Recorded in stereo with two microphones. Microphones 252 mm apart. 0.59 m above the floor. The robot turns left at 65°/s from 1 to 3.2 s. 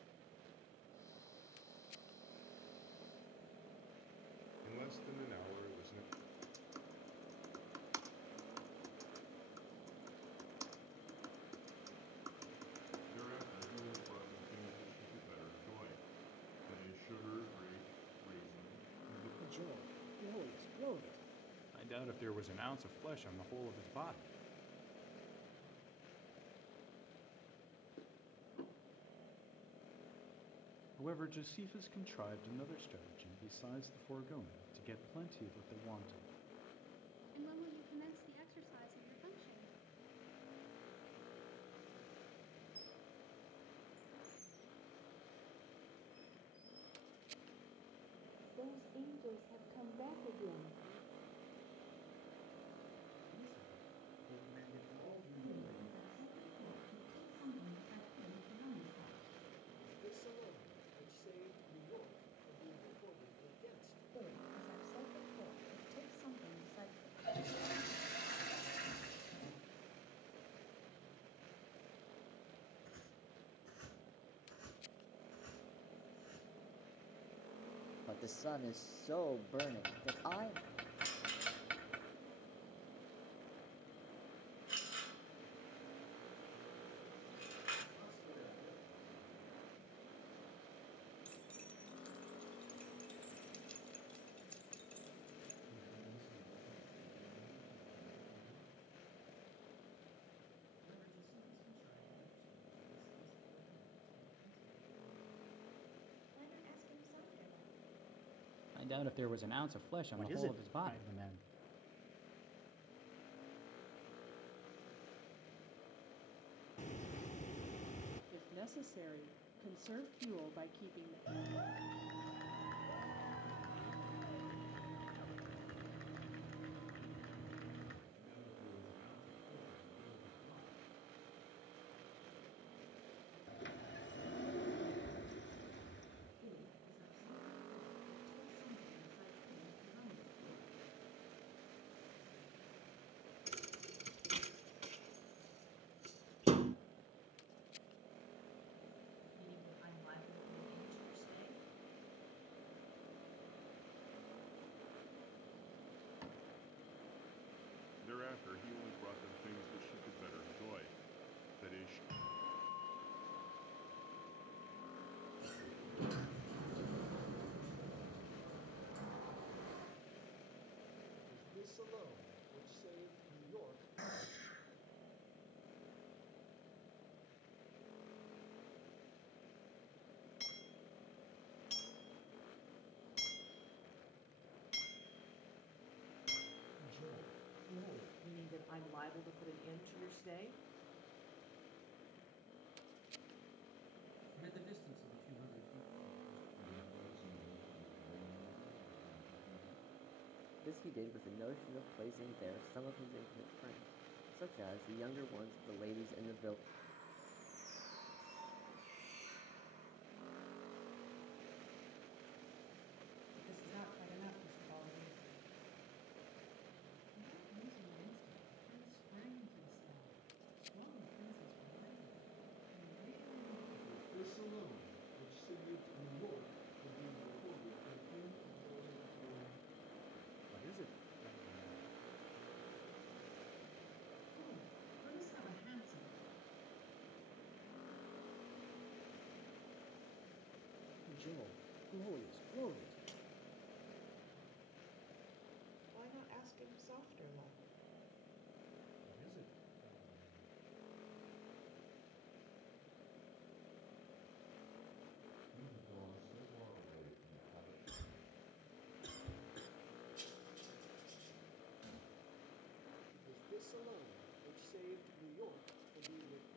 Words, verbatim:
In less than an hour, it was no Thereafter, he was brought to changes she could better enjoy. That is sugar, grapes, raisins, and the jaw. The whole exploded. I doubt if there was an ounce of flesh on the whole of his body. However, Josephus contrived another strategy besides the foregoing to get plenty of what they wanted. And when will you commence the exercise of your function? Those angels have come back again. This alone would save New York from being reported against. But, as I've said before, it takes something besides the... But the sun is so burning that I... However, Josephus contrived another strategy besides the foregoing to get plenty of what they wanted. Leonard asked him softer, then. I doubt if there was an ounce of flesh on what the whole it? of his body. Cried the man. If necessary, conserve fuel by keeping the... As I've said before, it takes something besides pain to run this place. Meaning that I'm liable to put an end to your stay? Thereafter, he only brought them things that she could better enjoy. That is... It was this alone which saved New York. Joel, behold. Meaning that I'm liable to put an end to your stay? But at the distance of a few hundred feet from the coast, the apparatus in the hold would recall the movements of the captain from the beach. This he did with the notion of placing there some of his intimate friends, such as the younger ones of the ladies in the village. But this is not quite enough, Mister Baldwin. Without losing an instant, the prince sprang into the saddle, swung the princess behind him, and wailing... It was this alone which saved New York from being reported against him and throws it into your... What is it? Cried the man. Oh, let us have a handsome one. Joel, who wholly exploded. Why not ask him softer like? What is it? Cried the man. We have gone so far away from the palace. It was this alone which saved New York from being reported.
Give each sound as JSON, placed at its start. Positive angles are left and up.
{"t": 4.6, "sound": "a man speaking", "side_deg": -40, "distance_m": 1.3}
{"t": 6.1, "sound": "typing on a keyboard", "side_deg": -10, "distance_m": 0.9}
{"t": 13.1, "sound": "a man speaking", "side_deg": -10, "distance_m": 4.5}
{"t": 19.4, "sound": "a man speaking", "side_deg": -30, "distance_m": 0.8}
{"t": 21.7, "sound": "a man speaking", "side_deg": 0, "distance_m": 1.1}
{"t": 28.0, "sound": "dishes clattering", "side_deg": 65, "distance_m": 1.1}
{"t": 31.0, "sound": "a man speaking", "side_deg": 5, "distance_m": 0.9}
{"t": 37.3, "sound": "a woman speaking", "side_deg": -55, "distance_m": 1.3}
{"t": 42.8, "sound": "a squeak", "side_deg": -65, "distance_m": 6.0}
{"t": 48.5, "sound": "a woman speaking", "side_deg": -20, "distance_m": 1.3}
{"t": 53.2, "sound": "a man speaking", "side_deg": -65, "distance_m": 8.5}
{"t": 55.4, "sound": "a woman speaking", "side_deg": -65, "distance_m": 5.0}
{"t": 59.7, "sound": "a man speaking", "side_deg": 35, "distance_m": 2.0}
{"t": 64.1, "sound": "a woman speaking", "side_deg": 15, "distance_m": 2.5}
{"t": 67.2, "sound": "a toilet flushing", "side_deg": 40, "distance_m": 2.5}
{"t": 72.8, "sound": "footsteps", "side_deg": -55, "distance_m": 2.5}
{"t": 78.1, "sound": "a man speaking", "side_deg": 15, "distance_m": 0.6}
{"t": 79.6, "sound": "ticking", "side_deg": -5, "distance_m": 3.0}
{"t": 81.0, "sound": "a rattle", "side_deg": 50, "distance_m": 1.8}
{"t": 88.0, "sound": "a man speaking", "side_deg": -70, "distance_m": 10.0}
{"t": 91.2, "sound": "keys jangling", "side_deg": 5, "distance_m": 1.9}
{"t": 95.7, "sound": "a man speaking", "side_deg": -60, "distance_m": 9.0}
{"t": 100.8, "sound": "a man speaking", "side_deg": -70, "distance_m": 9.0}
{"t": 106.3, "sound": "a woman speaking", "side_deg": -30, "distance_m": 3.5}
{"t": 108.8, "sound": "a man speaking", "side_deg": -20, "distance_m": 0.6}
{"t": 110.2, "sound": "a man speaking", "side_deg": -5, "distance_m": 1.3}
{"t": 116.8, "sound": "a hiss", "side_deg": 30, "distance_m": 0.6}
{"t": 118.3, "sound": "a woman speaking", "side_deg": -15, "distance_m": 1.4}
{"t": 121.3, "sound": "a clap", "side_deg": 55, "distance_m": 2.5}
{"t": 128.1, "sound": "a man speaking", "side_deg": -45, "distance_m": 6.0}
{"t": 133.5, "sound": "a sliding door", "side_deg": 45, "distance_m": 0.9}
{"t": 136.4, "sound": "a woman speaking", "side_deg": -75, "distance_m": 8.0}
{"t": 140.4, "sound": "a thud", "side_deg": -50, "distance_m": 6.5}
{"t": 143.5, "sound": "a thud", "side_deg": -25, "distance_m": 0.5}
{"t": 149.4, "sound": "a man speaking", "side_deg": -75, "distance_m": 4.5}
{"t": 156.2, "sound": "a cupboard door", "side_deg": -10, "distance_m": 2.0}
{"t": 158.0, "sound": "a man speaking", "side_deg": 0, "distance_m": 0.7}
{"t": 162.1, "sound": "a bell", "side_deg": -35, "distance_m": 3.5}
{"t": 165.4, "sound": "a sliding door", "side_deg": -70, "distance_m": 3.0}
{"t": 171.2, "sound": "a man speaking", "side_deg": -15, "distance_m": 2.5}
{"t": 174.0, "sound": "a gunshot", "side_deg": 50, "distance_m": 0.6}
{"t": 180.4, "sound": "hammering", "side_deg": 25, "distance_m": 5.5}
{"t": 186.8, "sound": "a man speaking", "side_deg": -20, "distance_m": 4.0}
{"t": 188.2, "sound": "a man speaking", "side_deg": 10, "distance_m": 1.7}
{"t": 194.4, "sound": "a man speaking", "side_deg": -50, "distance_m": 5.0}
{"t": 196.6, "sound": "a man speaking", "side_deg": -10, "distance_m": 6.0}
{"t": 200.6, "sound": "a man speaking", "side_deg": -10, "distance_m": 0.8}
{"t": 206.7, "sound": "a bird", "side_deg": -25, "distance_m": 5.5}
{"t": 213.4, "sound": "a woman speaking", "side_deg": -30, "distance_m": 4.5}
{"t": 217.1, "sound": "a woman speaking", "side_deg": -40, "distance_m": 4.5}
{"t": 223.7, "sound": "a man speaking", "side_deg": 20, "distance_m": 5.5}
{"t": 228.1, "sound": "a drawer", "side_deg": -5, "distance_m": 6.0}
{"t": 230.5, "sound": "a man speaking", "side_deg": 10, "distance_m": 0.8}
{"t": 234.3, "sound": "a woman speaking", "side_deg": 45, "distance_m": 5.5}
{"t": 241.1, "sound": "a man speaking", "side_deg": 20, "distance_m": 0.9}
{"t": 243.1, "sound": "a clap", "side_deg": 25, "distance_m": 4.0}
{"t": 245.9, "sound": "a woman speaking", "side_deg": -30, "distance_m": 2.5}
{"t": 249.0, "sound": "a man speaking", "side_deg": -40, "distance_m": 2.5}
{"t": 255.5, "sound": "a man speaking", "side_deg": -25, "distance_m": 3.0}
{"t": 257.9, "sound": "a cough", "side_deg": -45, "distance_m": 1.6}
{"t": 260.2, "sound": "writing", "side_deg": -35, "distance_m": 3.5}
{"t": 261.8, "sound": "a gunshot", "side_deg": -65, "distance_m": 4.0}
{"t": 263.1, "sound": "a man speaking", "side_deg": -35, "distance_m": 1.5}